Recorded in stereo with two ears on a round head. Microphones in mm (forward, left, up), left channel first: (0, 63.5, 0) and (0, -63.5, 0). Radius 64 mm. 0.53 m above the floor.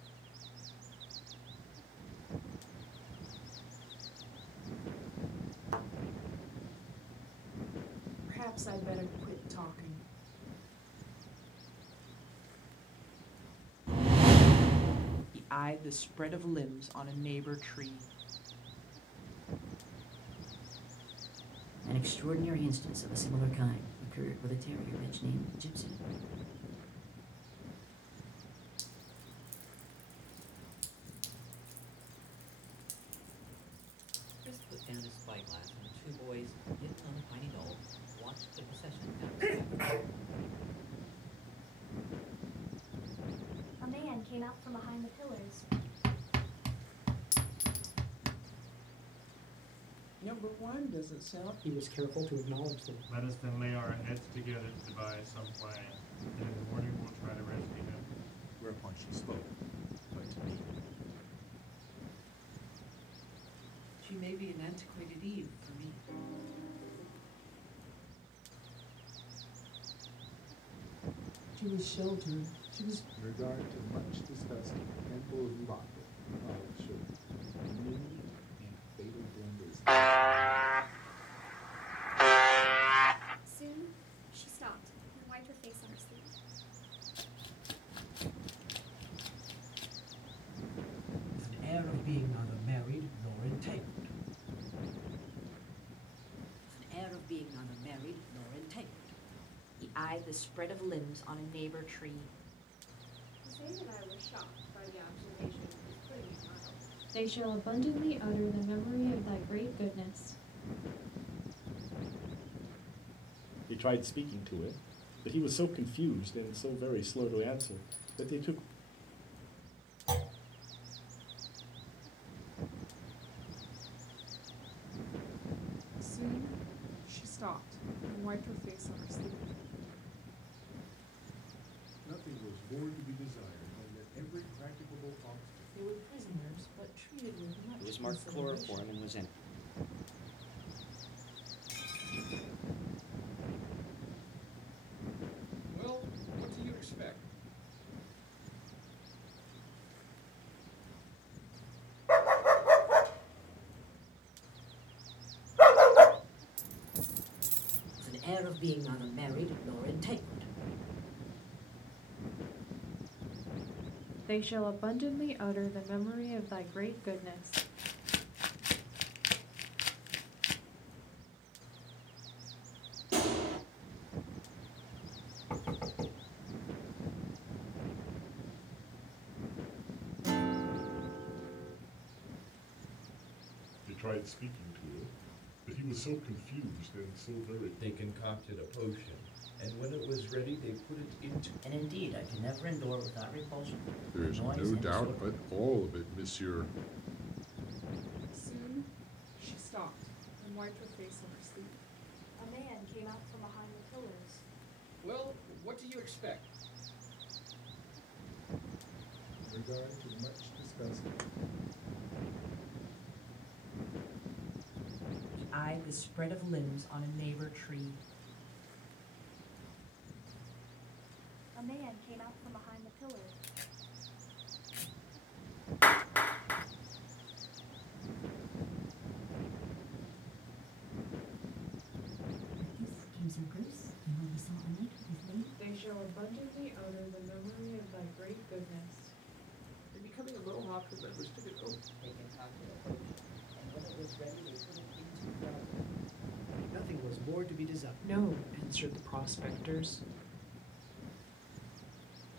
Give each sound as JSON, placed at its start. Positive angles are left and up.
{"t": 5.7, "sound": "a thud", "side_deg": -55, "distance_m": 1.2}
{"t": 8.3, "sound": "a woman speaking", "side_deg": -25, "distance_m": 2.0}
{"t": 13.9, "sound": "a whoosh", "side_deg": -40, "distance_m": 0.8}
{"t": 15.3, "sound": "a woman speaking", "side_deg": 10, "distance_m": 0.7}
{"t": 21.9, "sound": "a man speaking", "side_deg": -15, "distance_m": 1.4}
{"t": 28.8, "sound": "dripping", "side_deg": -20, "distance_m": 0.9}
{"t": 34.4, "sound": "a man speaking", "side_deg": -45, "distance_m": 1.8}
{"t": 39.4, "sound": "a sneeze", "side_deg": -20, "distance_m": 1.0}
{"t": 43.8, "sound": "a woman speaking", "side_deg": 5, "distance_m": 2.5}
{"t": 45.7, "sound": "hammering", "side_deg": -40, "distance_m": 1.1}
{"t": 47.3, "sound": "a clink", "side_deg": 70, "distance_m": 1.8}
{"t": 50.2, "sound": "a woman speaking", "side_deg": 35, "distance_m": 1.1}
{"t": 51.6, "sound": "a man speaking", "side_deg": -55, "distance_m": 1.4}
{"t": 53.1, "sound": "a man speaking", "side_deg": 10, "distance_m": 3.0}
{"t": 58.6, "sound": "a man speaking", "side_deg": 20, "distance_m": 0.9}
{"t": 64.0, "sound": "a woman speaking", "side_deg": -50, "distance_m": 2.0}
{"t": 66.1, "sound": "a piano", "side_deg": 55, "distance_m": 1.6}
{"t": 71.6, "sound": "a woman speaking", "side_deg": -20, "distance_m": 2.5}
{"t": 73.2, "sound": "a man speaking", "side_deg": 5, "distance_m": 1.5}
{"t": 79.9, "sound": "a buzzer", "side_deg": 5, "distance_m": 0.6}
{"t": 83.5, "sound": "a woman speaking", "side_deg": -45, "distance_m": 1.6}
{"t": 87.2, "sound": "crumpling", "side_deg": 35, "distance_m": 1.0}
{"t": 91.4, "sound": "a man speaking", "side_deg": -55, "distance_m": 3.0}
{"t": 96.7, "sound": "a man speaking", "side_deg": 5, "distance_m": 1.3}
{"t": 99.8, "sound": "a woman speaking", "side_deg": 10, "distance_m": 1.3}
{"t": 103.5, "sound": "a woman speaking", "side_deg": 30, "distance_m": 2.0}
{"t": 107.1, "sound": "a woman speaking", "side_deg": 40, "distance_m": 1.3}
{"t": 113.7, "sound": "a man speaking", "side_deg": 30, "distance_m": 0.9}
{"t": 117.6, "sound": "a clink", "side_deg": 35, "distance_m": 2.5}
{"t": 120.1, "sound": "a clunk", "side_deg": -30, "distance_m": 1.6}
{"t": 126.0, "sound": "a woman speaking", "side_deg": -25, "distance_m": 0.7}
{"t": 132.1, "sound": "a man speaking", "side_deg": 20, "distance_m": 1.0}
{"t": 135.8, "sound": "a woman speaking", "side_deg": -25, "distance_m": 2.5}
{"t": 137.8, "sound": "a man speaking", "side_deg": 45, "distance_m": 0.8}
{"t": 141.7, "sound": "dishes clattering", "side_deg": 75, "distance_m": 2.0}
{"t": 145.7, "sound": "a man speaking", "side_deg": -60, "distance_m": 2.5}
{"t": 152.1, "sound": "a dog barking", "side_deg": 15, "distance_m": 1.0}
{"t": 156.6, "sound": "a dropped coin", "side_deg": -75, "distance_m": 0.5}
{"t": 158.0, "sound": "a man speaking", "side_deg": -30, "distance_m": 1.8}
{"t": 164.3, "sound": "a woman speaking", "side_deg": 15, "distance_m": 0.7}
{"t": 167.5, "sound": "crumpling", "side_deg": 55, "distance_m": 0.5}
{"t": 173.1, "sound": "a gunshot", "side_deg": -55, "distance_m": 2.5}
{"t": 175.5, "sound": "knocking", "side_deg": 10, "distance_m": 1.5}
{"t": 180.2, "sound": "a guitar", "side_deg": -25, "distance_m": 1.0}
{"t": 183.9, "sound": "a man speaking", "side_deg": 0, "distance_m": 3.0}
{"t": 187.8, "sound": "a man speaking", "side_deg": 65, "distance_m": 2.5}
{"t": 191.6, "sound": "a man speaking", "side_deg": 0, "distance_m": 3.0}
{"t": 194.1, "sound": "a man speaking", "side_deg": 0, "distance_m": 0.7}
{"t": 198.3, "sound": "a woman speaking", "side_deg": -35, "distance_m": 1.2}
{"t": 202.4, "sound": "a woman speaking", "side_deg": 30, "distance_m": 1.9}
{"t": 205.0, "sound": "a man speaking", "side_deg": -55, "distance_m": 1.5}
{"t": 209.4, "sound": "a man speaking", "side_deg": 55, "distance_m": 1.6}
{"t": 211.2, "sound": "chopping", "side_deg": -15, "distance_m": 0.6}
{"t": 215.4, "sound": "a woman speaking", "side_deg": 15, "distance_m": 2.5}
{"t": 221.6, "sound": "a woman speaking", "side_deg": -15, "distance_m": 0.9}
{"t": 223.4, "sound": "tearing paper", "side_deg": 80, "distance_m": 1.3}
{"t": 225.8, "sound": "a clap", "side_deg": 15, "distance_m": 0.6}
{"t": 232.6, "sound": "a woman speaking", "side_deg": 5, "distance_m": 3.5}
{"t": 235.6, "sound": "a woman speaking", "side_deg": 5, "distance_m": 2.0}
{"t": 239.9, "sound": "a woman speaking", "side_deg": 20, "distance_m": 1.8}
{"t": 242.0, "sound": "a man speaking", "side_deg": -5, "distance_m": 3.0}
{"t": 246.7, "sound": "a man speaking", "side_deg": -55, "distance_m": 1.1}
{"t": 248.0, "sound": "a woman speaking", "side_deg": -10, "distance_m": 1.4}